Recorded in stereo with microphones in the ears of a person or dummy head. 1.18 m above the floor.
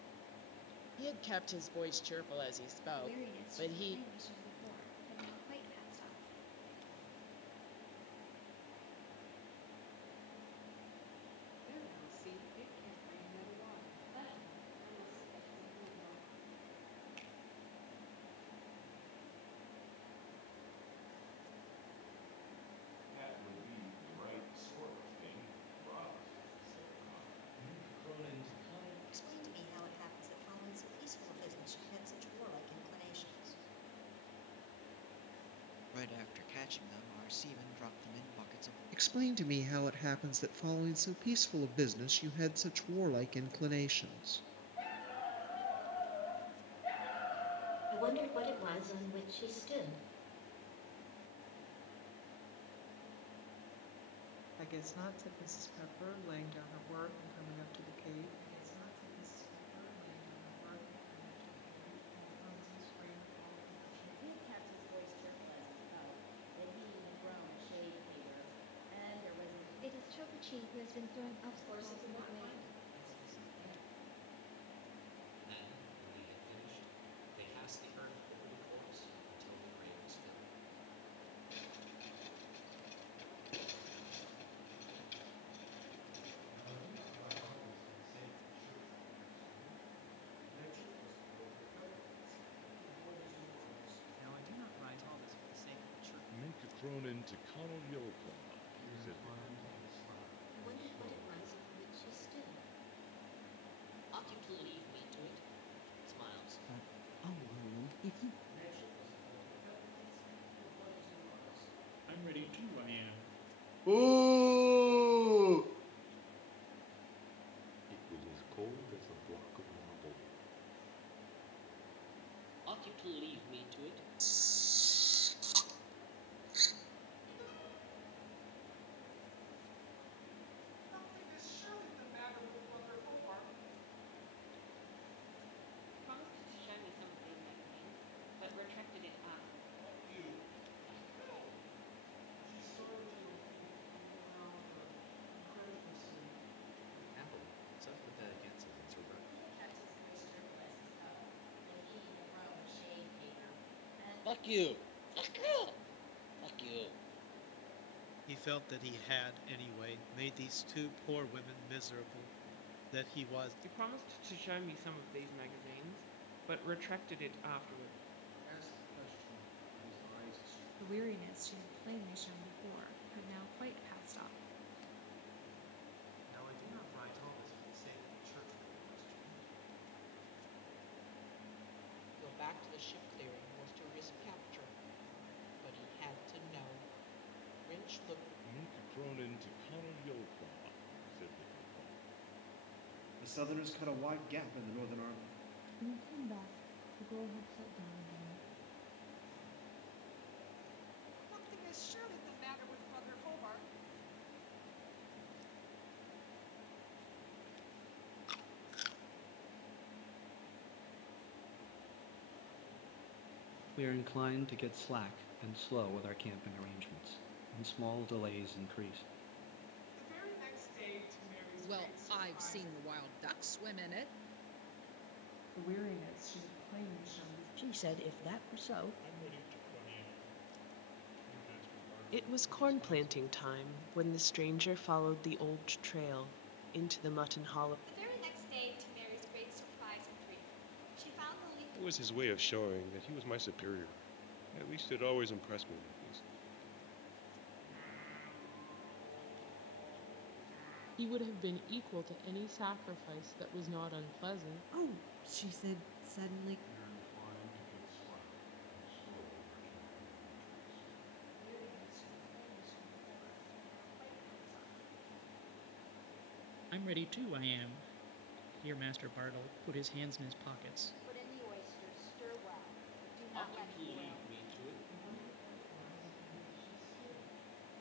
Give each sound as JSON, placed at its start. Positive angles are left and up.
{"t": 1.0, "sound": "a woman speaking", "side_deg": 20, "distance_m": 1.1}
{"t": 3.0, "sound": "a woman speaking", "side_deg": 45, "distance_m": 2.0}
{"t": 5.2, "sound": "tapping", "side_deg": -55, "distance_m": 7.5}
{"t": 11.6, "sound": "a woman speaking", "side_deg": 40, "distance_m": 4.0}
{"t": 14.1, "sound": "a woman speaking", "side_deg": -35, "distance_m": 4.0}
{"t": 17.2, "sound": "a finger snap", "side_deg": -90, "distance_m": 4.0}
{"t": 23.1, "sound": "a man speaking", "side_deg": -30, "distance_m": 9.0}
{"t": 27.6, "sound": "a man speaking", "side_deg": -5, "distance_m": 8.5}
{"t": 29.1, "sound": "a woman speaking", "side_deg": 80, "distance_m": 5.5}
{"t": 35.9, "sound": "a man speaking", "side_deg": 55, "distance_m": 1.1}
{"t": 38.9, "sound": "a woman speaking", "side_deg": -40, "distance_m": 0.7}
{"t": 44.8, "sound": "a dog barking", "side_deg": 20, "distance_m": 6.0}
{"t": 47.9, "sound": "a woman speaking", "side_deg": 35, "distance_m": 4.5}
{"t": 54.6, "sound": "a woman speaking", "side_deg": 65, "distance_m": 1.9}
{"t": 58.4, "sound": "a woman speaking", "side_deg": -60, "distance_m": 7.5}
{"t": 64.2, "sound": "a woman speaking", "side_deg": -55, "distance_m": 1.8}
{"t": 69.8, "sound": "a woman speaking", "side_deg": 0, "distance_m": 1.8}
{"t": 71.5, "sound": "a woman speaking", "side_deg": -25, "distance_m": 6.0}
{"t": 75.5, "sound": "a man speaking", "side_deg": -80, "distance_m": 5.5}
{"t": 81.5, "sound": "a drawer", "side_deg": 20, "distance_m": 6.5}
{"t": 86.5, "sound": "a man speaking", "side_deg": -40, "distance_m": 6.0}
{"t": 90.4, "sound": "a man speaking", "side_deg": -60, "distance_m": 9.0}
{"t": 94.2, "sound": "a man speaking", "side_deg": -65, "distance_m": 2.0}
{"t": 96.3, "sound": "a man speaking", "side_deg": 5, "distance_m": 0.7}
{"t": 98.8, "sound": "a man speaking", "side_deg": -25, "distance_m": 7.5}
{"t": 100.5, "sound": "a woman speaking", "side_deg": 55, "distance_m": 3.5}
{"t": 104.1, "sound": "a man speaking", "side_deg": 75, "distance_m": 4.5}
{"t": 106.7, "sound": "a woman speaking", "side_deg": 80, "distance_m": 1.0}
{"t": 108.4, "sound": "a man speaking", "side_deg": -45, "distance_m": 8.5}
{"t": 112.1, "sound": "a man speaking", "side_deg": -50, "distance_m": 3.0}
{"t": 113.9, "sound": "a shout", "side_deg": -5, "distance_m": 1.1}
{"t": 117.9, "sound": "a man speaking", "side_deg": 0, "distance_m": 3.5}
{"t": 122.7, "sound": "a man speaking", "side_deg": -25, "distance_m": 3.0}
{"t": 124.2, "sound": "a camera shutter", "side_deg": -25, "distance_m": 0.7}
{"t": 127.3, "sound": "a piano", "side_deg": 55, "distance_m": 3.0}
{"t": 130.9, "sound": "a woman speaking", "side_deg": -75, "distance_m": 8.0}
{"t": 135.9, "sound": "a woman speaking", "side_deg": -30, "distance_m": 3.0}
{"t": 139.8, "sound": "a man speaking", "side_deg": 0, "distance_m": 8.0}
{"t": 142.4, "sound": "a woman speaking", "side_deg": -75, "distance_m": 6.0}
{"t": 147.2, "sound": "a man speaking", "side_deg": 65, "distance_m": 4.5}
{"t": 149.3, "sound": "a woman speaking", "side_deg": -60, "distance_m": 9.0}
{"t": 154.2, "sound": "a man speaking", "side_deg": 30, "distance_m": 0.8}
{"t": 158.3, "sound": "a man speaking", "side_deg": 60, "distance_m": 0.6}
{"t": 163.6, "sound": "a woman speaking", "side_deg": -45, "distance_m": 1.2}
{"t": 168.3, "sound": "a man speaking", "side_deg": -45, "distance_m": 2.5}
{"t": 170.8, "sound": "a woman speaking", "side_deg": -50, "distance_m": 1.6}
{"t": 176.3, "sound": "a man speaking", "side_deg": -75, "distance_m": 4.0}
{"t": 182.1, "sound": "a woman speaking", "side_deg": 30, "distance_m": 3.0}
{"t": 188.4, "sound": "a man speaking", "side_deg": 35, "distance_m": 1.2}
{"t": 193.2, "sound": "a man speaking", "side_deg": -40, "distance_m": 1.8}
{"t": 195.8, "sound": "a woman speaking", "side_deg": -15, "distance_m": 1.6}
{"t": 201.3, "sound": "a woman speaking", "side_deg": 80, "distance_m": 2.5}
{"t": 208.3, "sound": "chewing", "side_deg": 50, "distance_m": 0.7}
{"t": 213.8, "sound": "a man speaking", "side_deg": 40, "distance_m": 0.9}
{"t": 220.0, "sound": "a woman speaking", "side_deg": 60, "distance_m": 10.0}
{"t": 221.6, "sound": "a woman speaking", "side_deg": -40, "distance_m": 0.6}
{"t": 225.6, "sound": "a woman speaking", "side_deg": 55, "distance_m": 1.8}
{"t": 227.6, "sound": "a man speaking", "side_deg": 60, "distance_m": 1.3}
{"t": 229.0, "sound": "a man speaking", "side_deg": 35, "distance_m": 7.0}
{"t": 232.1, "sound": "a woman speaking", "side_deg": 70, "distance_m": 0.7}
{"t": 237.9, "sound": "a woman speaking", "side_deg": -65, "distance_m": 4.0}
{"t": 241.8, "sound": "a man speaking", "side_deg": 35, "distance_m": 0.6}
{"t": 247.6, "sound": "singing", "side_deg": -50, "distance_m": 6.5}
{"t": 251.0, "sound": "a woman speaking", "side_deg": -15, "distance_m": 0.6}
{"t": 254.7, "sound": "a woman speaking", "side_deg": -60, "distance_m": 0.6}
{"t": 256.7, "sound": "a man speaking", "side_deg": 45, "distance_m": 10.0}
{"t": 261.3, "sound": "a woman speaking", "side_deg": 15, "distance_m": 5.0}
{"t": 266.7, "sound": "a man speaking", "side_deg": -50, "distance_m": 0.8}
{"t": 271.1, "sound": "a woman speaking", "side_deg": 15, "distance_m": 3.0}
{"t": 273.4, "sound": "a man speaking", "side_deg": 10, "distance_m": 4.5}
{"t": 274.9, "sound": "a woman speaking", "side_deg": -35, "distance_m": 7.0}